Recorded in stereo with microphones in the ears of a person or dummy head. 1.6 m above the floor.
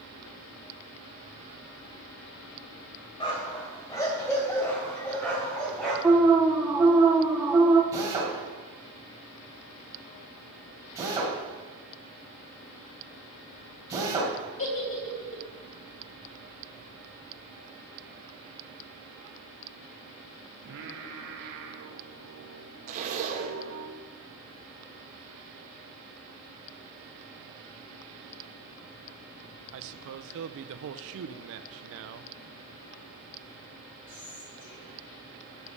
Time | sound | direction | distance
3.2 | a dog barking | 25° left (ahead or behind) | 3 m
6.0 | an alarm | 5° right (ahead or behind) | 0.8 m
7.9 | a drill | 15° right (ahead or behind) | 3.5 m
14.6 | a giggle | 35° left (ahead or behind) | 2.5 m
20.6 | singing | 65° right (ahead or behind) | 1.7 m
22.9 | a zipper | 40° right (ahead or behind) | 1.7 m
29.7 | a man speaking | 70° right (ahead or behind) | 0.8 m
34.1 | whispering | 50° left (ahead or behind) | 5 m